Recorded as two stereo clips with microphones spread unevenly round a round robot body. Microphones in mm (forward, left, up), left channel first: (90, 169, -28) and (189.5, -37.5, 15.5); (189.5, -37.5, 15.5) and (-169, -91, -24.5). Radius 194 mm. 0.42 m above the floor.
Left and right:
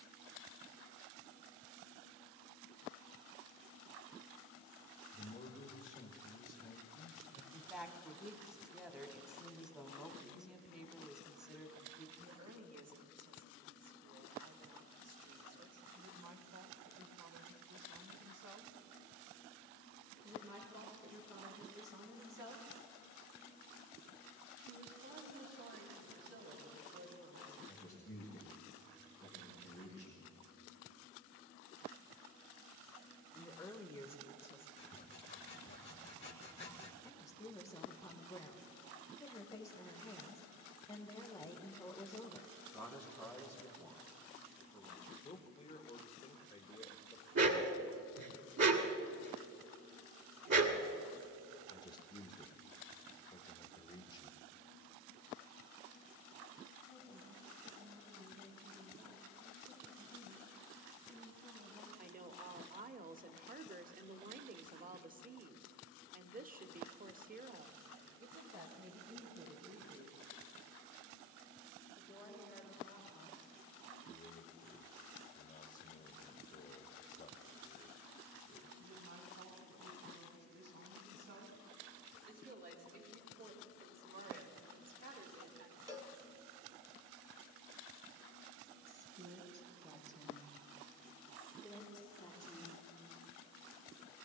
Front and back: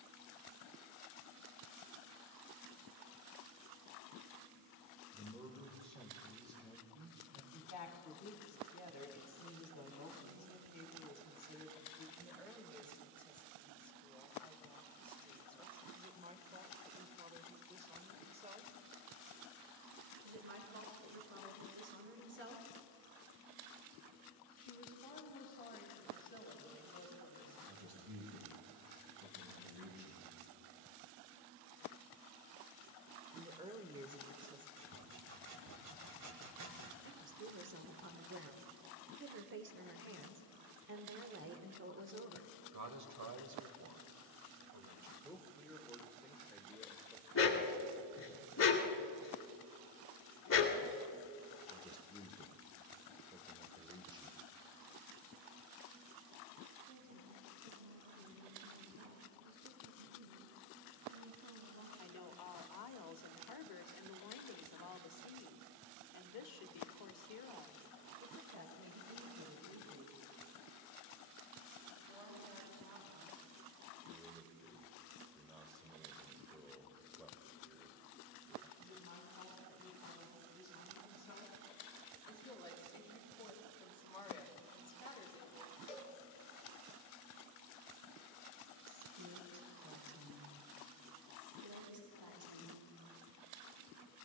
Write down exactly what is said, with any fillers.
The mobile changes In fact, for weeks together, it seemed as though no piece of paper was considered complete. In the early years of the Chesapeake School, I walked the streets. Don't you think my fault that your father did dishonor himself? Is it my fault that your father did dishonor himself? He was far too sorry for Priscilla when he told her that he just communicated what was the reason. In the early years of the Chesapeake, she threw herself upon the ground, hid her face in her hands, and there lay until it was over. Not as trials had won, for when she no clear or distinct idea of such I just used it, hoping I could reach you. I know all isles and harbors and the windings of all the seas. And this should be Course Hero. It's a fascinating indicator to read these. Your hair is not mine. You will indicate you're not similar to a girl except for your age. Is it my fault that your father has dishonored himself? Israelites issued forth from Samaria and scattered the inhabitants. Split button. Split button.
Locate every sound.
5.1 s a man speaking: 120° left, 1.3 m
7.5 s a woman speaking: 35° left, 1.6 m
12.2 s a woman speaking: 80° right, 2 m
15.9 s a woman speaking: 105° right, 1.3 m
20.2 s a woman speaking: 115° right, 4.5 m
24.6 s a woman speaking: 60° right, 3 m
27.7 s a man speaking: 170° left, 3.5 m
33.4 s a woman speaking: 145° left, 0.8 m
34.8 s sawing: 155° left, 1.6 m
37.0 s a woman speaking: 170° left, 1.1 m
42.7 s a man speaking: 150° right, 1.8 m
45.2 s a man speaking: 100° left, 0.9 m
47.4 s a dog barking: 50° right, 2 m
51.7 s a man speaking: 135° left, 0.9 m
56.9 s a woman speaking: 120° right, 3.5 m
62.0 s a woman speaking: 10° right, 1.1 m
68.2 s a woman speaking: 120° right, 4 m
72.0 s a woman speaking: 160° left, 3.5 m
74.1 s a man speaking: 105° left, 1.3 m
78.8 s a woman speaking: 45° right, 3.5 m
82.1 s a woman speaking: 70° right, 3.5 m
85.9 s a cowbell: 15° left, 1.7 m
88.8 s a woman speaking: 120° right, 6 m
91.3 s a woman speaking: 160° right, 7.5 m